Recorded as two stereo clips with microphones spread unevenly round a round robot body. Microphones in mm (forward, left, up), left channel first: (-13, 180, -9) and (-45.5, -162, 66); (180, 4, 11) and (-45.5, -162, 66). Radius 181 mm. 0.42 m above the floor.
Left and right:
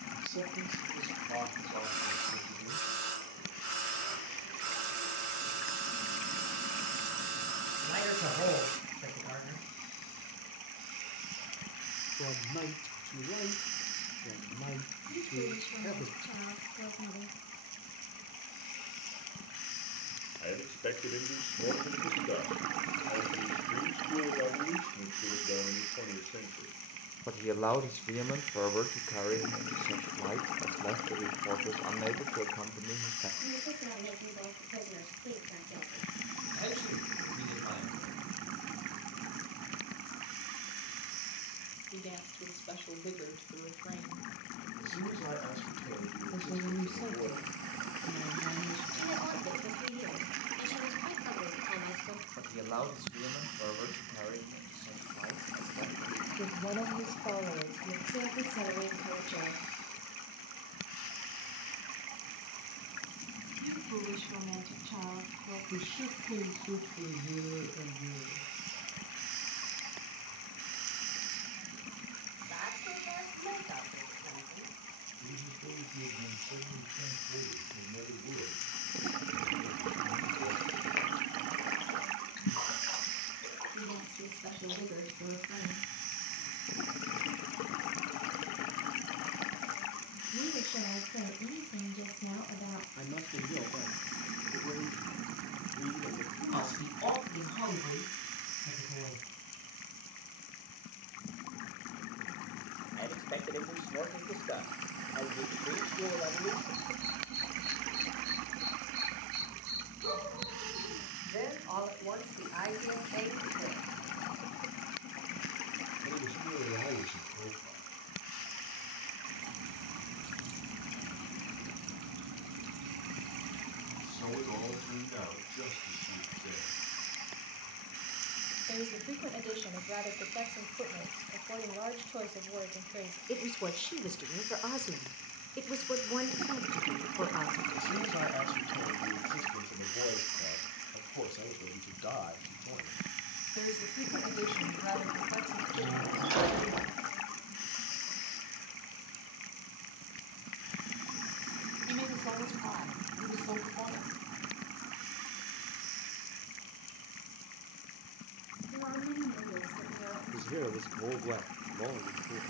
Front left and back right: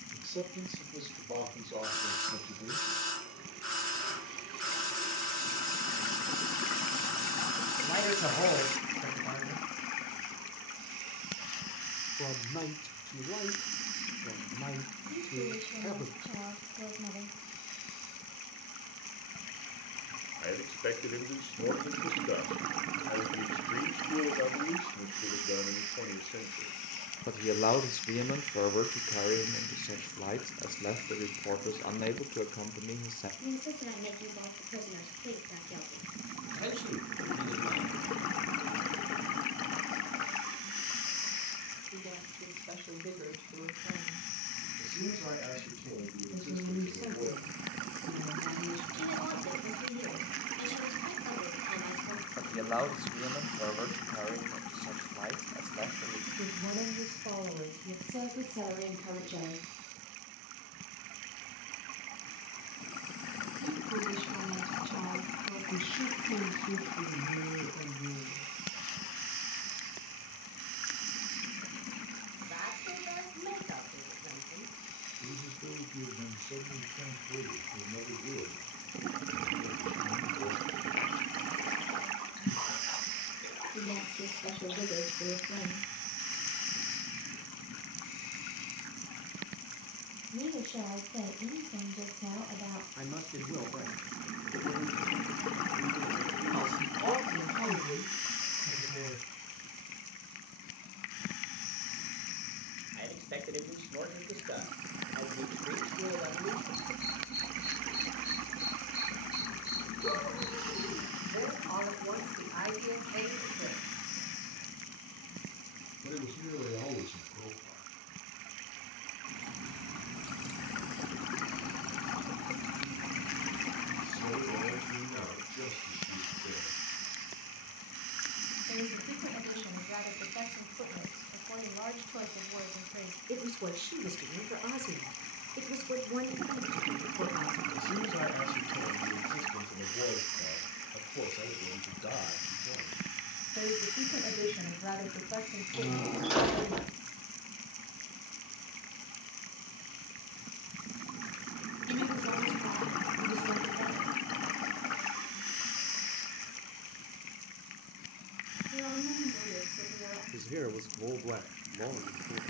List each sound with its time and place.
0.1 s a man speaking: 75° right, 8.5 m; by 2.8 s 60° right, 8 m
1.8 s a doorbell: 50° right, 8.5 m
7.8 s a man speaking: 40° right, 3.5 m
12.2 s a man speaking: 85° left, 1.1 m
15.1 s a woman speaking: 140° left, 1.8 m
20.4 s a man speaking: 35° left, 1.7 m
27.3 s a man speaking: 20° left, 0.9 m
33.4 s a woman speaking: 80° right, 8.5 m
36.5 s a man speaking: 100° right, 4 m
41.9 s a woman speaking: 145° left, 2.5 m
44.8 s a man speaking: 150° left, 4 m
46.3 s a woman speaking: 145° left, 1.7 m
48.9 s a woman speaking: 145° right, 2.5 m
52.4 s a man speaking: 50° right, 2.0 m
56.4 s a woman speaking: 155° left, 1.9 m
58.0 s a woman speaking: 135° left, 4.5 m
63.6 s a woman speaking: 110° right, 4 m
65.7 s a woman speaking: 25° right, 3.5 m
72.5 s a woman speaking: 85° right, 3 m
75.2 s a man speaking: 55° right, 7.5 m
81.0 s a gasp: 110° left, 3.5 m
83.7 s a woman speaking: 35° right, 6 m
90.3 s a woman speaking: 135° left, 2.5 m
93.0 s a man speaking: 120° left, 1.6 m
96.3 s a woman speaking: 140° left, 6 m
103.0 s a man speaking: 155° left, 1.8 m
106.7 s a dog barking: 40° right, 7 m
111.3 s a woman speaking: 110° right, 3.5 m
116.0 s a man speaking: 105° left, 4 m
119.3 s dripping: 105° right, 3 m
123.9 s a man speaking: 60° left, 3 m
128.7 s a woman speaking: 175° right, 1.9 m
133.3 s a woman speaking: 160° left, 1.5 m
137.7 s a man speaking: 85° left, 1.8 m
143.6 s a woman speaking: 115° left, 2.5 m
145.7 s a door slam: 55° right, 7.5 m
151.9 s a woman speaking: 100° right, 3.5 m
158.7 s a woman speaking: 130° left, 5 m
160.3 s a man speaking: 175° right, 0.8 m